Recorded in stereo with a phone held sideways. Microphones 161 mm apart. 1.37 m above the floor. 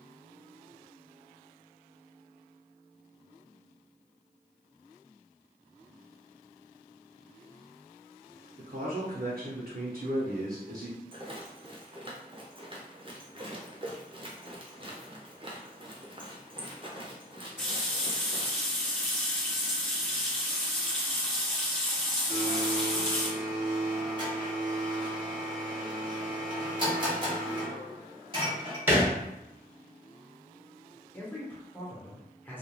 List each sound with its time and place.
8.6 s a man speaking: 65° right (ahead or behind), 0.8 m
11.1 s a rattle: 35° right (ahead or behind), 0.5 m
17.6 s a running tap: 10° left (ahead or behind), 1.5 m
22.3 s a blender: 30° right (ahead or behind), 1.0 m
28.9 s a thud: 15° right (ahead or behind), 0.8 m
31.1 s a man speaking: 10° left (ahead or behind), 1.1 m